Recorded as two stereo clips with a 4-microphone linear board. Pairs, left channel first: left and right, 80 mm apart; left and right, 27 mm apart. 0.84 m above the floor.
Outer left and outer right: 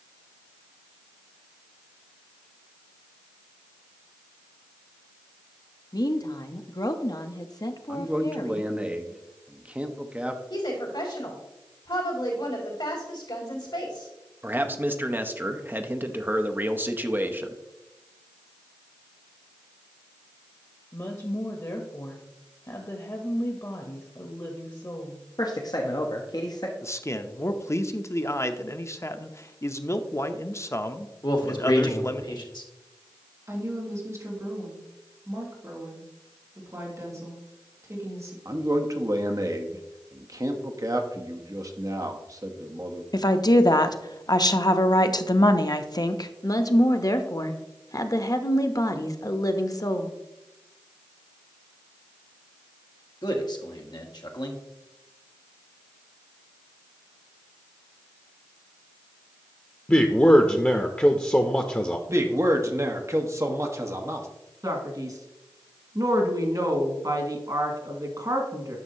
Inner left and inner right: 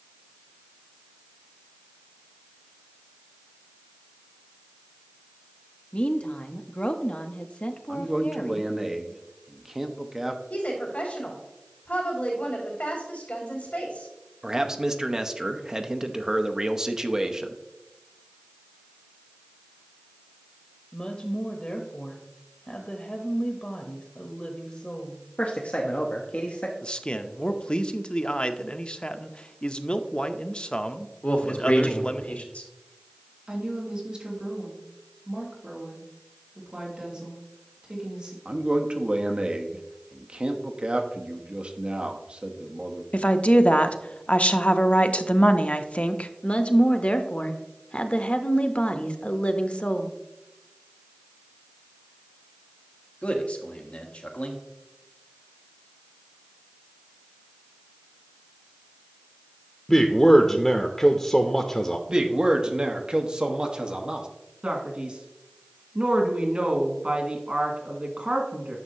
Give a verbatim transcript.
Meantime, Grognon had sent for I'm a going to lay fairy. an egg and can't look after. He's a professional, probably one of the fastest guns in space. Perhaps Mister Nestor had hinted to her the real situation. Much more, therefore, had the heavenly bodies a living soul. First excitement over, Katie said. The skin, more pleasing to the eye than any satin, is milk white in some, Wolf was in others raging with lemon. impatience. I knew him as Mister Berwin, Mark Berwin, replied Denzel, taking a seat. I'm going to lay an egg and can't look after you just now, said their mother. If I do that, I shall have a right to the money, I think. Much more, therefore, had the heavenly bodies a living soul. Good, exclaimed Ned, chuckling. Big words ne'er killed so much as a big words ne'er killed so much as a mouth. Socrates, nor do we know by the art of the carpenter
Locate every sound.
5.9 s a woman speaking: 50° left (ahead or behind), 0.8 m
7.9 s a man speaking: 15° right (ahead or behind), 0.7 m
10.5 s a woman speaking: 80° left, 3 m
14.4 s a man speaking: 25° right (ahead or behind), 0.7 m
20.9 s a woman speaking: 40° left (ahead or behind), 0.8 m
25.4 s a man speaking: 50° left (ahead or behind), 0.9 m
26.8 s a man speaking: 35° left (ahead or behind), 0.6 m
31.2 s a man speaking: 65° left (ahead or behind), 1.3 m
33.5 s a woman speaking: 40° right (ahead or behind), 2 m
38.5 s a man speaking: 45° right (ahead or behind), 0.9 m
43.1 s a woman speaking: 55° left (ahead or behind), 0.6 m
46.4 s a woman speaking: 50° left (ahead or behind), 0.8 m
53.2 s a man speaking: 60° left (ahead or behind), 1.3 m
59.9 s a man speaking: 20° left (ahead or behind), 0.6 m
62.1 s a man speaking: 40° right (ahead or behind), 1.0 m
64.6 s a man speaking: 50° right (ahead or behind), 1.6 m